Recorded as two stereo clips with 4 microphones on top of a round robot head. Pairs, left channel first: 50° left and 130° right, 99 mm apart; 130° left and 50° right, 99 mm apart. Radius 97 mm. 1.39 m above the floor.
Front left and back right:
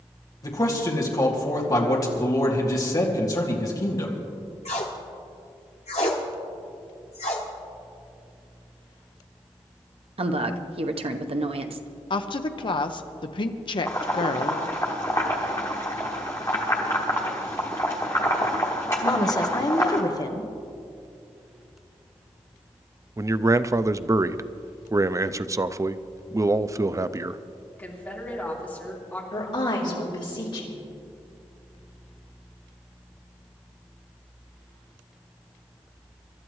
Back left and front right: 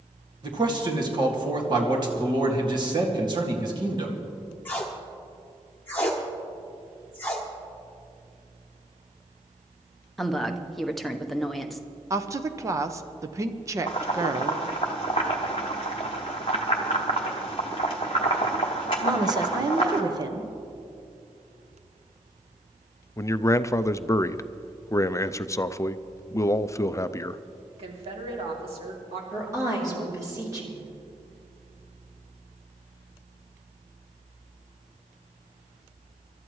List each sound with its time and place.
0.4 s a man speaking: 5° right, 2 m
4.7 s tape being pulled: 60° left, 1.2 m
10.2 s a woman speaking: 140° right, 1.0 m
12.1 s a woman speaking: 10° left, 0.7 m
13.9 s boiling: 105° left, 1.0 m
19.0 s a woman speaking: straight ahead, 1.1 m
23.2 s a man speaking: straight behind, 0.5 m
27.8 s a woman speaking: 25° right, 3 m
29.3 s a woman speaking: 10° left, 3.5 m